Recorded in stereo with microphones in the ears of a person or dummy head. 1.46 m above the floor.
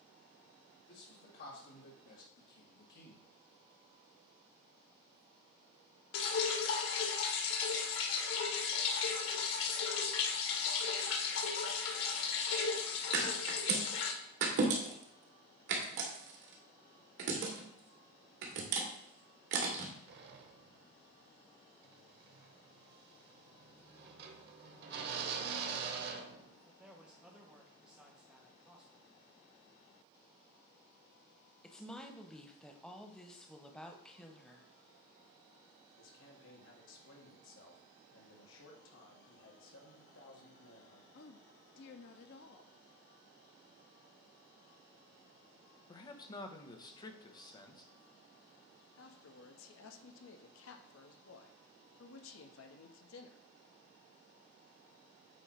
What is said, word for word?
This was the costume that best became the king. It's my belief that all this will about kill her. His campaign had explained itself, and in a short time he had seventy thousand men. Oh, dear, not at all. Perhaps not in the strictest sense. Afterwards, he asked me to make a cap for his boy, for which he invited me to dinner.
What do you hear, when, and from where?
0.9 s a man speaking: 70° left (ahead or behind), 3.5 m; by 3.3 s 55° left (ahead or behind), 1.7 m
6.1 s dripping: 70° left (ahead or behind), 1.4 m
13.1 s a thud: 60° right (ahead or behind), 1.6 m
20.1 s a sliding door: 60° right (ahead or behind), 0.9 m
26.6 s a man speaking: centre (ahead or behind), 1.4 m
31.6 s a woman speaking: 5° left (ahead or behind), 0.7 m
36.0 s a man speaking: 75° left (ahead or behind), 1.8 m
41.1 s a woman speaking: 55° left (ahead or behind), 0.6 m
45.9 s a man speaking: 25° left (ahead or behind), 0.7 m
49.0 s a man speaking: 75° left (ahead or behind), 0.9 m